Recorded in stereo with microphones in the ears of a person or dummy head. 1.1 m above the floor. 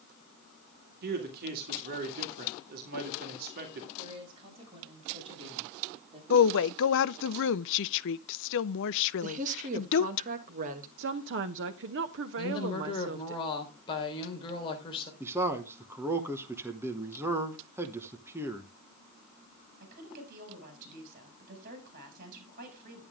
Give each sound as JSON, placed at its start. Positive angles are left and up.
{"t": 1.0, "sound": "a man speaking", "side_deg": -50, "distance_m": 2.5}
{"t": 4.0, "sound": "a man speaking", "side_deg": -30, "distance_m": 7.5}
{"t": 6.3, "sound": "a woman speaking", "side_deg": 60, "distance_m": 0.6}
{"t": 9.2, "sound": "a woman speaking", "side_deg": -40, "distance_m": 1.4}
{"t": 11.0, "sound": "a woman speaking", "side_deg": -60, "distance_m": 0.7}
{"t": 12.4, "sound": "a woman speaking", "side_deg": 25, "distance_m": 4.0}
{"t": 15.2, "sound": "a man speaking", "side_deg": -15, "distance_m": 0.9}
{"t": 19.8, "sound": "a woman speaking", "side_deg": -45, "distance_m": 6.0}